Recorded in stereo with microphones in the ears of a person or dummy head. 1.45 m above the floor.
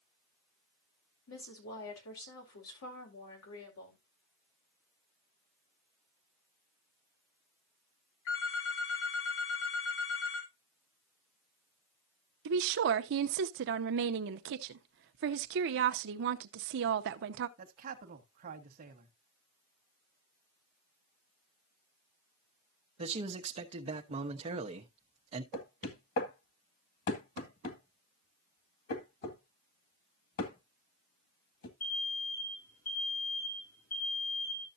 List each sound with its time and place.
1.3 s a woman speaking: 80° left, 4.5 m
8.3 s a phone ringing: 75° left (ahead or behind), 5.5 m
12.4 s a woman speaking: 60° right (ahead or behind), 0.7 m
17.6 s a man speaking: 50° right (ahead or behind), 1.4 m
23.0 s a man speaking: 35° right (ahead or behind), 1.0 m
25.5 s knocking: 55° left (ahead or behind), 1.9 m
31.8 s an alarm: 75° left (ahead or behind), 3.5 m